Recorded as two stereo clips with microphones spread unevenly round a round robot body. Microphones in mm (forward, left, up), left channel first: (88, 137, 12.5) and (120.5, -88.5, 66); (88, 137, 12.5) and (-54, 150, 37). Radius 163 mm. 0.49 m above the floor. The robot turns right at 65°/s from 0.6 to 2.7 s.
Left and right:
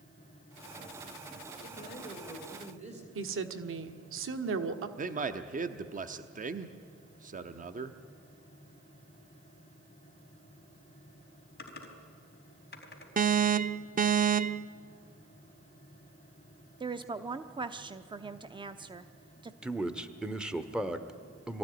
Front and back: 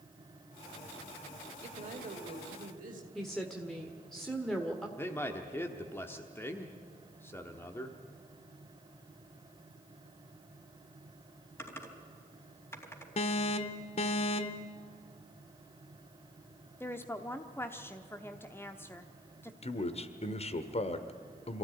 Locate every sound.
1.6 s a man speaking: 140° left, 2.5 m; by 3.0 s 150° right, 2.5 m
3.1 s a woman speaking: 85° right, 1.5 m
5.0 s a man speaking: 45° right, 1.0 m
11.6 s typing on a keyboard: 65° left, 4 m
13.2 s an alarm: 25° right, 0.8 m
16.8 s a woman speaking: 10° right, 0.8 m
19.6 s a man speaking: 10° left, 1.4 m